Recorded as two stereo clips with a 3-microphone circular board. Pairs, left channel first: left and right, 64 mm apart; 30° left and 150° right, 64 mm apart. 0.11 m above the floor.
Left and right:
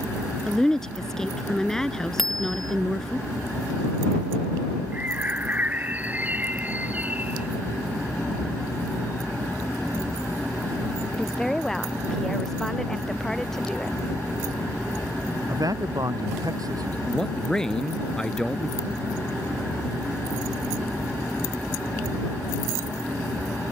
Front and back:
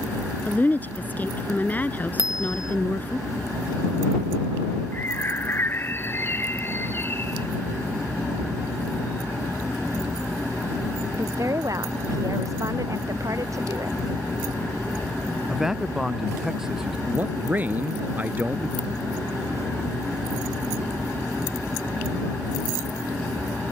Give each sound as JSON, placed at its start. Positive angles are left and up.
{"t": 0.5, "sound": "a woman speaking", "azimuth_deg": 20}
{"t": 2.2, "sound": "a bicycle bell", "azimuth_deg": 5}
{"t": 4.9, "sound": "a bird", "azimuth_deg": -25}
{"t": 11.1, "sound": "a woman speaking", "azimuth_deg": 175}
{"t": 15.5, "sound": "a man speaking", "azimuth_deg": -65}
{"t": 17.1, "sound": "a man speaking", "azimuth_deg": 165}
{"t": 18.8, "sound": "a ringtone", "azimuth_deg": 100}